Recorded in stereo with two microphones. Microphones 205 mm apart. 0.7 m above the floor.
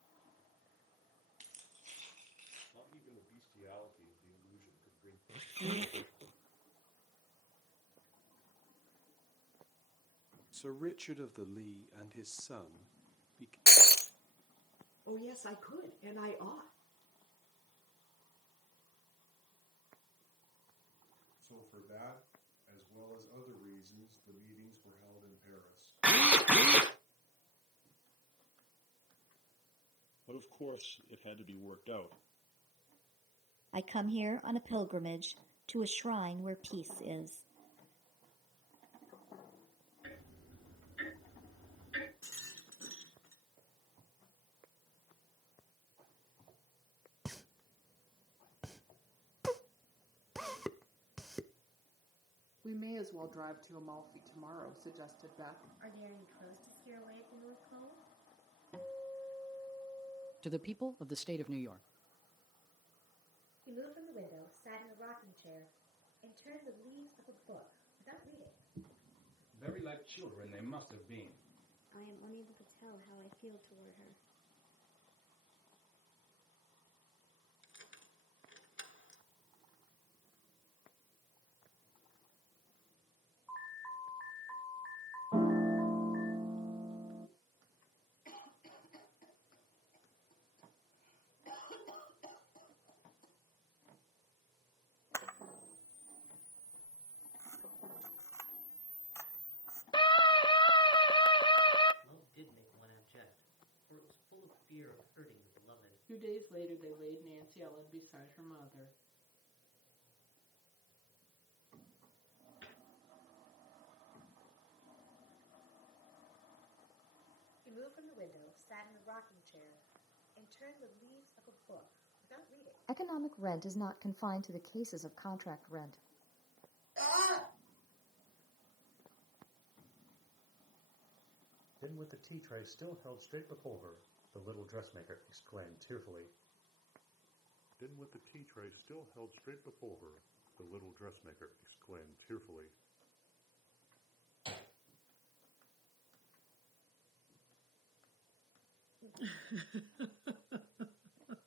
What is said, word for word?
Not even the bestiality of the illusion could bring. Sir Richard of the Lee and his son became... Oh yes, I could, and I ought. So for that, as well as other reasons, the meetings were held in Paris. But of course, it had to be worked out. I come here on a pilgrimage to a shrine where peace is. We may as well drive to Amalfi tomorrow, suggested Beth. Are there any clothes to steer away at the North Pole? To the people of the state of New York. He moved from the window, sat in a rocking chair, and turned the leaves of a book without reading. Very like children they must have been. I am unable to tell how I feel toward her. Two days later, they laid Nancy Ellen beside her mother. He moved from the window, sat in a rocking chair, and turned the leaves of a book without reading. Economic rent is not confined to the cases of contract rent. Then with the tea tray still held straight before her, the little dressmaker exclaimed tearfully. Then with the tea tray still held straight before her, the little dressmaker exclaimed tearfully.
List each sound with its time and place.
1.4 s keys jangling: 35° right (ahead or behind), 3 m
2.7 s a man speaking: 40° left (ahead or behind), 7.5 m
5.3 s a squeak: 30° right (ahead or behind), 0.9 m
10.5 s a man speaking: centre (ahead or behind), 0.9 m
13.7 s breaking glass: 45° left (ahead or behind), 0.8 m
15.1 s a woman speaking: 70° left (ahead or behind), 2.5 m
21.4 s a man speaking: 50° right (ahead or behind), 4 m
26.0 s a drill: 5° right (ahead or behind), 2.5 m
30.3 s a man speaking: 30° left (ahead or behind), 0.8 m
33.7 s a woman speaking: 30° right (ahead or behind), 0.8 m
40.0 s ticking: 75° right (ahead or behind), 6 m
42.2 s a rattle: 75° left (ahead or behind), 1.7 m
47.2 s a pop: centre (ahead or behind), 0.7 m
52.6 s a woman speaking: 15° right (ahead or behind), 1.6 m
55.8 s a woman speaking: 70° right (ahead or behind), 4 m
58.7 s a guitar: 5° left (ahead or behind), 1.2 m
60.4 s a man speaking: centre (ahead or behind), 0.6 m
63.7 s a woman speaking: 50° right (ahead or behind), 3.5 m
68.2 s footsteps: 65° right (ahead or behind), 2 m; by 69.9 s 55° right (ahead or behind), 1.1 m
69.5 s a man speaking: centre (ahead or behind), 9.5 m
71.9 s a woman speaking: 40° left (ahead or behind), 1.9 m
77.6 s keys jangling: 65° left (ahead or behind), 1.5 m
83.5 s an alarm: centre (ahead or behind), 4.5 m
85.3 s a piano: 20° right (ahead or behind), 1.2 m
88.2 s a cough: 40° left (ahead or behind), 3.5 m
95.1 s a camera shutter: 15° left (ahead or behind), 0.9 m
99.9 s a scream: 20° left (ahead or behind), 0.7 m
102.0 s a man speaking: 70° left (ahead or behind), 3.5 m
106.1 s a woman speaking: 5° right (ahead or behind), 5.5 m
112.6 s a cupboard door: 60° right (ahead or behind), 5.5 m
117.7 s a woman speaking: 50° left (ahead or behind), 3.5 m
122.9 s a woman speaking: 15° left (ahead or behind), 0.8 m
127.0 s a scream: 70° right (ahead or behind), 4.5 m
131.8 s a man speaking: 15° right (ahead or behind), 2.5 m
137.8 s a man speaking: 10° left (ahead or behind), 1.8 m
144.4 s a gunshot: 25° right (ahead or behind), 2.5 m
149.0 s a giggle: 70° right (ahead or behind), 0.9 m